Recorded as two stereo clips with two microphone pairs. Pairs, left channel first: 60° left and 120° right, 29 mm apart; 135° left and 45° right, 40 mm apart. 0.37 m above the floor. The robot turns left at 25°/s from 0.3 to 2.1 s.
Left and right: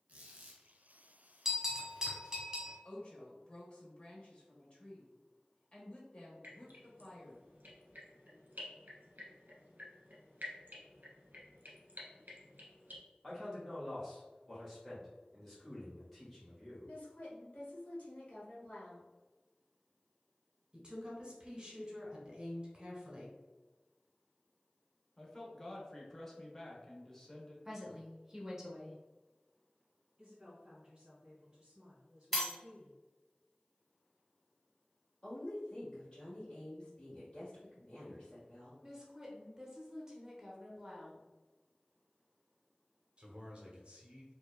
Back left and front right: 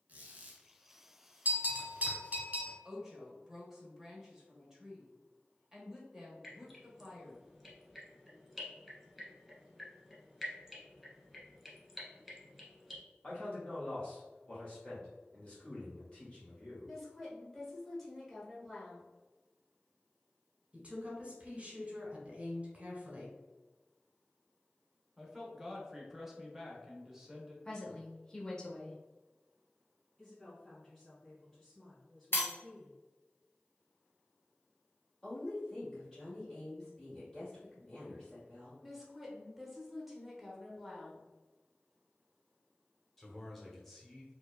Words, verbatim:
Ocho broke some branches from a tree, and with them wood the fire. I count it no loss what I spent in the schooling and teaching of you. Miss Quinton, this is Lieutenant Governor Blount. He took up his pea shooter and aimed carefully. I felt Godfrey press me back and descended. Presently, he went away. Isabel found herself able to smile as well as he. Only think of Johnny Ames being at Guestwick Manor, said Belle. Miss Quinton, this is Lieutenant Governor Blount. So far as I can see,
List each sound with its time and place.
0.1 s a squeak: 95° right, 1.3 m; by 0.6 s 100° right, 1.3 m
1.4 s a bell: 45° right, 1.1 m; by 2.7 s 60° right, 1.1 m
2.9 s a woman speaking: 25° left, 1.2 m
6.4 s dripping: 135° right, 1.3 m
13.2 s a man speaking: 125° left, 1.6 m
16.9 s a woman speaking: 45° left, 1.7 m
20.7 s a woman speaking: 80° right, 1.1 m
25.2 s a man speaking: 5° left, 0.8 m
27.6 s a woman speaking: 170° right, 0.8 m
30.2 s a woman speaking: 140° right, 1.7 m
32.3 s breaking glass: 140° left, 1.4 m
35.2 s a woman speaking: 55° left, 1.4 m
38.8 s a woman speaking: 115° right, 0.9 m
43.2 s a man speaking: 140° right, 1.0 m